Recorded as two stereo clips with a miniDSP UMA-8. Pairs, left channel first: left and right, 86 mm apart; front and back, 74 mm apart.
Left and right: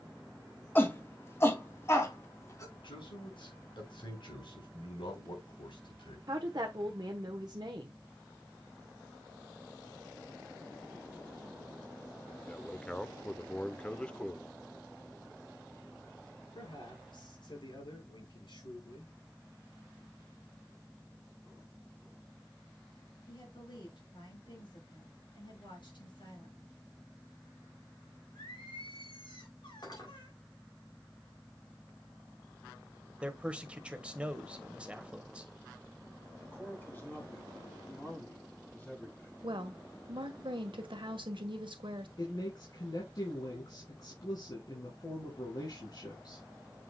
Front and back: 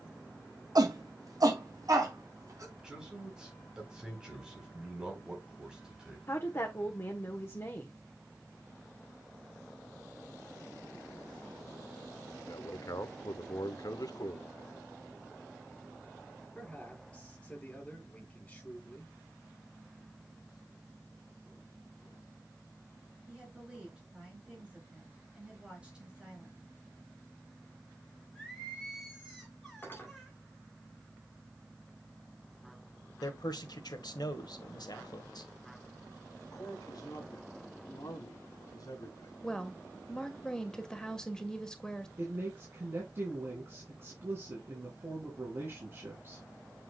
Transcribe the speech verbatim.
Jesuits at Saint Joseph knew not what course to take. How did that old man know his name? That will count for the foreign coat is closed. Perhaps, said the other, winking shrewdly. He had believed fine things of him, and had watched him silently. Their persecutrix knows of this affluence. The cleric is nothing. The army is everything. Well, Mark Vrain took the house in Geneva Square. It makes connecting links explicit in the form of relationships.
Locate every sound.
0.8 s a shout: 155° left, 2 m; by 2.6 s 145° left, 3 m
2.8 s a man speaking: 100° left, 4 m
6.3 s a woman speaking: 50° right, 1.0 m
12.5 s a man speaking: 15° left, 0.6 m
16.6 s a man speaking: 75° left, 5.5 m
23.3 s a woman speaking: 105° left, 5.5 m
28.4 s singing: 90° left, 5.5 m
29.8 s cutlery clinking: 65° left, 4 m
33.2 s a man speaking: 15° right, 1.4 m
36.5 s a man speaking: 25° left, 3 m
39.4 s a woman speaking: 80° right, 1.4 m
42.2 s a man speaking: 125° left, 3 m